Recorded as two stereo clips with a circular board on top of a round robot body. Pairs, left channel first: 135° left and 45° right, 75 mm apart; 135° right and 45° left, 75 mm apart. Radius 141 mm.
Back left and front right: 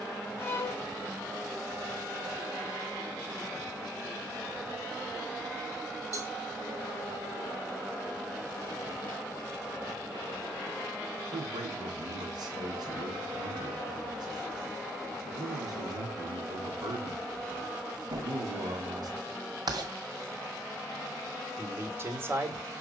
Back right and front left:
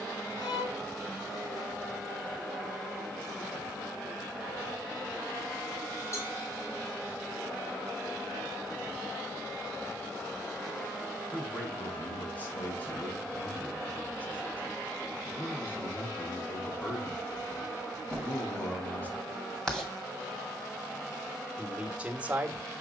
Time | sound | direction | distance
0.4 | a violin | 165° right | 1.2 m
6.1 | a cowbell | 85° right | 2.5 m
11.3 | a man speaking | 65° right | 3.5 m
18.1 | a drawer | 50° right | 1.4 m
19.7 | writing | 55° right | 2 m
21.6 | a man speaking | 15° right | 1.7 m